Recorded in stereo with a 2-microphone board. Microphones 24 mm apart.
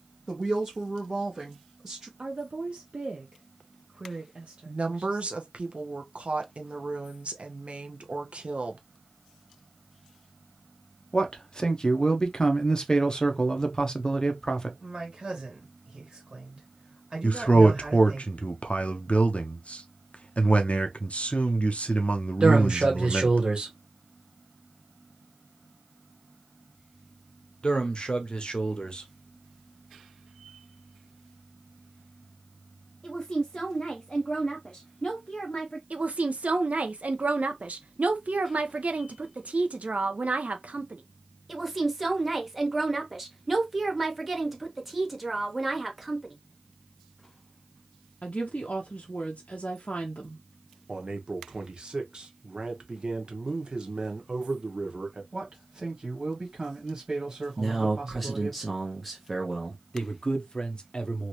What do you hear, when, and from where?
0.3 s a woman speaking: 25° right (ahead or behind), 1.2 m
2.2 s a woman speaking: 55° right (ahead or behind), 0.5 m
4.7 s a woman speaking: 55° right (ahead or behind), 0.7 m
11.1 s a man speaking: 30° left (ahead or behind), 0.8 m
14.8 s a man speaking: 35° right (ahead or behind), 1.8 m
17.2 s a man speaking: 60° left (ahead or behind), 0.5 m
22.4 s a man speaking: 45° right (ahead or behind), 1.4 m
27.6 s a man speaking: 40° left (ahead or behind), 0.8 m
33.0 s a woman speaking: 30° left (ahead or behind), 0.7 m
35.9 s a woman speaking: 80° right, 0.7 m
41.5 s a woman speaking: 5° right (ahead or behind), 0.9 m
48.2 s a woman speaking: 75° left (ahead or behind), 0.5 m
50.9 s a man speaking: 40° right (ahead or behind), 0.9 m
55.3 s a man speaking: 40° right (ahead or behind), 1.8 m
57.6 s a man speaking: 5° left (ahead or behind), 0.9 m
59.9 s a man speaking: 40° left (ahead or behind), 0.8 m